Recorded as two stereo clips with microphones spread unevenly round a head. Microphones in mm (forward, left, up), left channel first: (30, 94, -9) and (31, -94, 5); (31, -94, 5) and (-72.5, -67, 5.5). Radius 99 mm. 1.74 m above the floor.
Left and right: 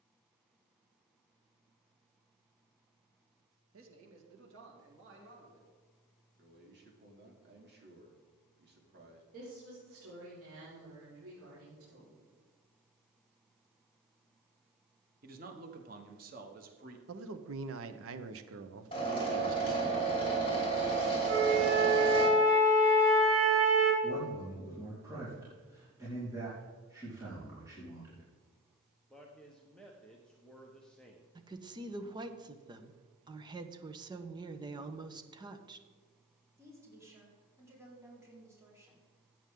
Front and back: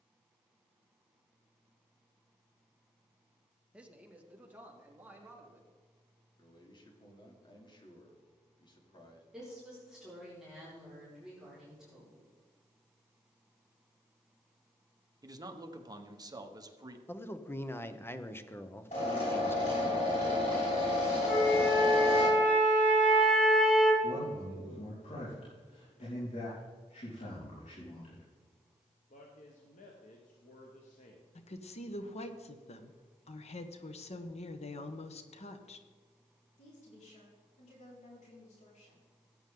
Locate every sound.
3.7 s a man speaking: 115° right, 2 m; by 5.7 s 125° right, 4 m
6.4 s a man speaking: 60° right, 3 m
9.3 s a woman speaking: 110° right, 5 m
15.2 s a man speaking: 140° right, 1.4 m
17.1 s a man speaking: 85° right, 1.1 m
18.9 s a drill: 25° left, 5.5 m
21.3 s a flute: 95° right, 6 m
24.0 s a man speaking: 15° right, 4.5 m
29.1 s a man speaking: 5° left, 1.3 m
31.4 s a woman speaking: 25° right, 1.1 m
36.6 s a woman speaking: 15° right, 4.5 m